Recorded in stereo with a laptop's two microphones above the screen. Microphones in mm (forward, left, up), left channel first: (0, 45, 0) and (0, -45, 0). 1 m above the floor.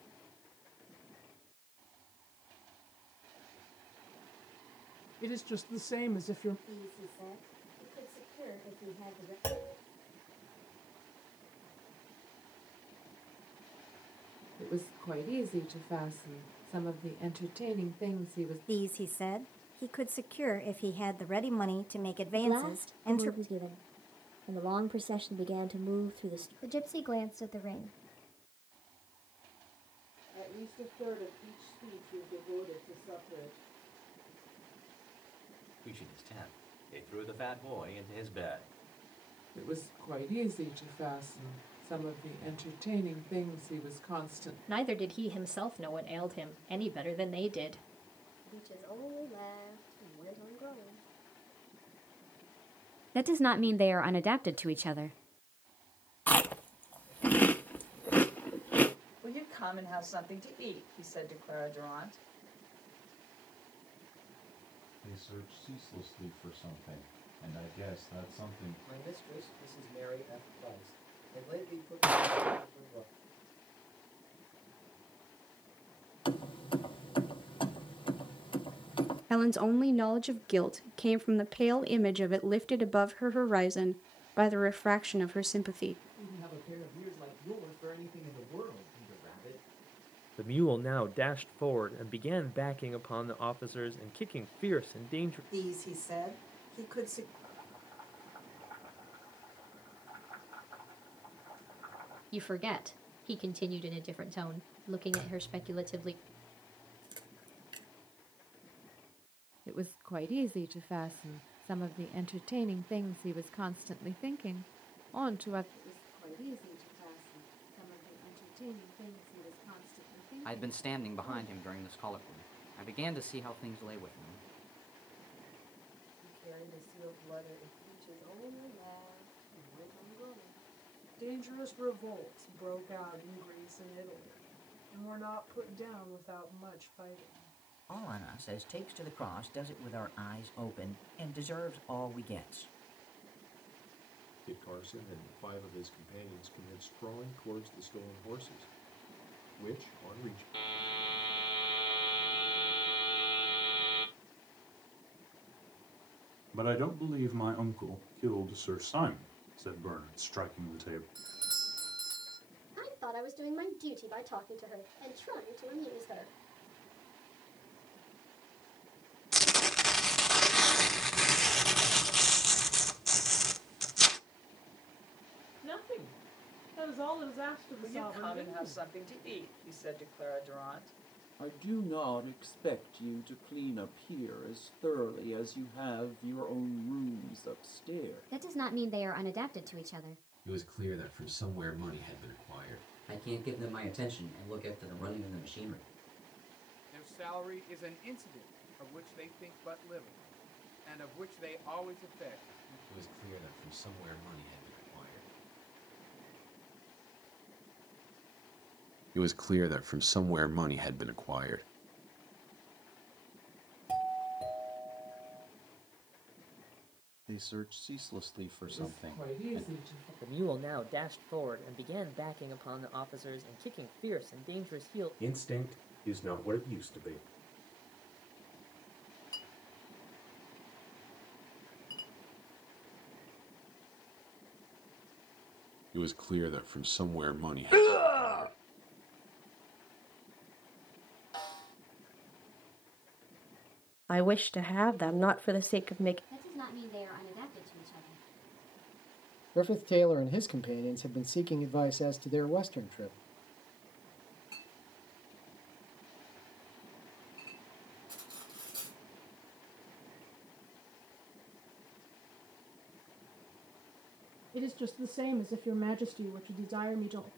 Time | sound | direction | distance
5.2 | a woman speaking | 35° left (ahead or behind) | 0.8 m
6.7 | a woman speaking | 45° right (ahead or behind) | 4.5 m
9.4 | a clunk | 25° left (ahead or behind) | 1.3 m
14.6 | a woman speaking | 15° right (ahead or behind) | 3 m
18.7 | a woman speaking | 20° left (ahead or behind) | 0.7 m
22.3 | a woman speaking | 80° right | 1.0 m
26.6 | a woman speaking | 40° left (ahead or behind) | 1.3 m
30.3 | a woman speaking | 65° right (ahead or behind) | 3 m
35.9 | a man speaking | 10° left (ahead or behind) | 2.5 m
39.5 | a woman speaking | 30° right (ahead or behind) | 2.5 m
44.7 | a woman speaking | 10° right (ahead or behind) | 1.4 m
48.5 | a woman speaking | 35° left (ahead or behind) | 2 m
53.1 | a woman speaking | 25° right (ahead or behind) | 0.7 m
56.3 | chewing | 20° left (ahead or behind) | 0.9 m
59.2 | a woman speaking | 35° right (ahead or behind) | 3.5 m
65.0 | a man speaking | 15° right (ahead or behind) | 4 m
68.8 | a man speaking | 25° right (ahead or behind) | 4 m
72.0 | a gunshot | 15° right (ahead or behind) | 0.5 m
76.2 | keys jangling | 75° left (ahead or behind) | 0.8 m
79.3 | a woman speaking | 5° right (ahead or behind) | 1.0 m
86.0 | a man speaking | 40° right (ahead or behind) | 3 m
90.4 | a man speaking | 15° left (ahead or behind) | 0.6 m
95.5 | a woman speaking | 40° right (ahead or behind) | 3.5 m
97.3 | boiling | 30° right (ahead or behind) | 5 m
102.3 | a woman speaking | 10° right (ahead or behind) | 1.2 m
105.1 | a crack | 60° right (ahead or behind) | 1.1 m
109.7 | a woman speaking | 15° right (ahead or behind) | 0.6 m
115.7 | a woman speaking | 35° right (ahead or behind) | 8.5 m
120.5 | a man speaking | 15° left (ahead or behind) | 1.0 m
126.2 | a woman speaking | 45° right (ahead or behind) | 4.5 m
127.8 | a woman speaking | 55° right (ahead or behind) | 5.5 m
131.2 | a woman speaking | 40° right (ahead or behind) | 5 m
137.9 | a man speaking | 25° left (ahead or behind) | 1.4 m
144.5 | a man speaking | 70° left (ahead or behind) | 2 m
150.5 | a buzzer | 65° left (ahead or behind) | 2 m
156.5 | a man speaking | 45° right (ahead or behind) | 2 m
161.2 | a doorbell | 60° right (ahead or behind) | 2 m
162.8 | a woman speaking | 50° right (ahead or behind) | 2.5 m
169.3 | tearing paper | 5° left (ahead or behind) | 0.8 m
175.6 | a woman speaking | 5° left (ahead or behind) | 1.6 m
177.8 | a woman speaking | centre (ahead or behind) | 3 m
181.4 | a woman speaking | 65° left (ahead or behind) | 1.4 m
188.3 | a woman speaking | 40° right (ahead or behind) | 1.1 m
190.4 | a man speaking | 55° right (ahead or behind) | 6 m
193.1 | a man speaking | 10° right (ahead or behind) | 4 m
196.9 | a man speaking | 5° right (ahead or behind) | 1.4 m
202.9 | a man speaking | 50° right (ahead or behind) | 4.5 m
209.2 | a man speaking | 45° right (ahead or behind) | 0.6 m
213.9 | a doorbell | 15° right (ahead or behind) | 3.5 m
217.3 | a man speaking | 65° right (ahead or behind) | 1.0 m
218.6 | a woman speaking | 30° right (ahead or behind) | 4 m
220.2 | a man speaking | 50° right (ahead or behind) | 0.7 m
225.2 | a man speaking | 20° left (ahead or behind) | 1.8 m
229.3 | a clink | 50° left (ahead or behind) | 1.3 m
235.9 | a man speaking | 80° right | 0.8 m
237.7 | a scream | 65° left (ahead or behind) | 1.0 m
241.3 | a snare drum | 55° left (ahead or behind) | 1.3 m
244.1 | a woman speaking | 20° left (ahead or behind) | 0.9 m
246.3 | a woman speaking | 40° right (ahead or behind) | 7.5 m
249.6 | a man speaking | 80° left | 1.1 m
254.5 | a clink | 40° right (ahead or behind) | 5.5 m
258.1 | cutlery clinking | 60° right (ahead or behind) | 4 m
264.5 | a woman speaking | 60° right (ahead or behind) | 1.1 m